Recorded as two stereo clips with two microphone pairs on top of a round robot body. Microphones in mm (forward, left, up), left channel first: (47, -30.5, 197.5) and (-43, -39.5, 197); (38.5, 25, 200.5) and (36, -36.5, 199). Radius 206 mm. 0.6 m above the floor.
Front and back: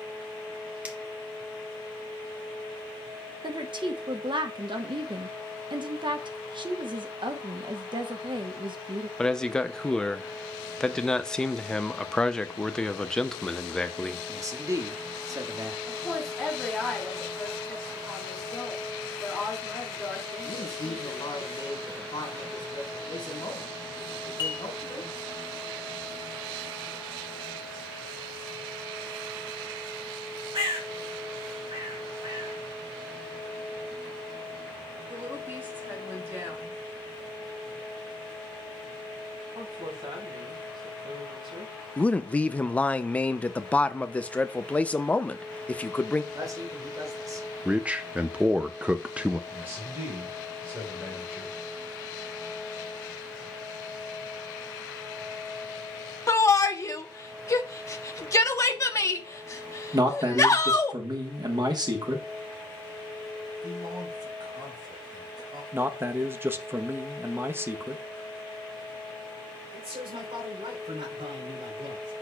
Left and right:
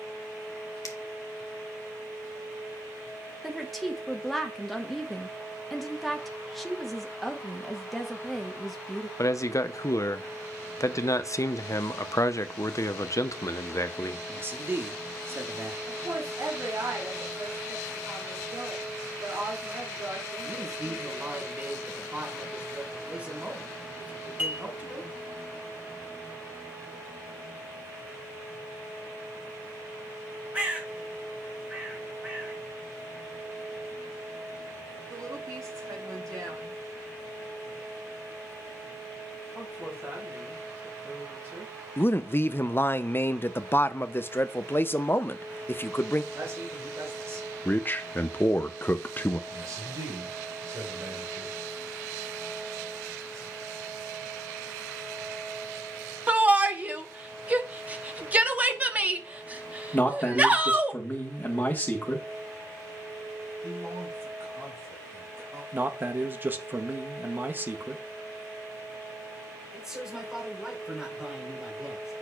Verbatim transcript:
Then her teeth were black and uneven, and in fact, she was as ugly as Desiree was beautiful. But as he got cooler, that did not seem to him a project worthy of a gentleman exactly. Yes, indeed, said the man. Of course, every eye was at first fixed upon this girl. Their eyes were dark. You can see the light of day at the bottom of this book. There's a moment. You can help to it. The little beast's head went down. You wouldn't leave him lying maimed at the bottom of this dreadful place a moment, if you could bring... Rich and poor cook too much. Yes, indeed, said the manager. Who are you? Get, get away from me! Not then, no! Just for me and my secret. You long for conflict. Not that is just for me and my secret. It serves my father right for not buying me my clothes.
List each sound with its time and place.
0.8 s a finger snap: 110° left, 1.0 m
3.4 s a woman speaking: 175° left, 1.0 m
9.2 s a man speaking: 85° left, 0.7 m
14.3 s a man speaking: 130° right, 1.5 m
15.9 s a woman speaking: 80° right, 2.5 m
20.4 s a man speaking: 25° right, 4 m
24.4 s dishes clattering: 30° right, 2.5 m
30.5 s a bird: 160° right, 2 m
35.1 s a woman speaking: 110° right, 6.5 m
39.5 s a woman speaking: 150° right, 5 m
42.0 s a man speaking: 70° left, 0.7 m
46.3 s a man speaking: 130° right, 2.5 m
47.6 s a man speaking: 120° left, 0.6 m
49.5 s a man speaking: 110° right, 4.5 m
56.3 s a shout: 40° right, 1.4 m
59.9 s a man speaking: 145° left, 1.3 m
63.6 s a man speaking: 135° right, 5.5 m
65.7 s a man speaking: 125° right, 1.0 m
69.7 s a man speaking: 175° right, 3.5 m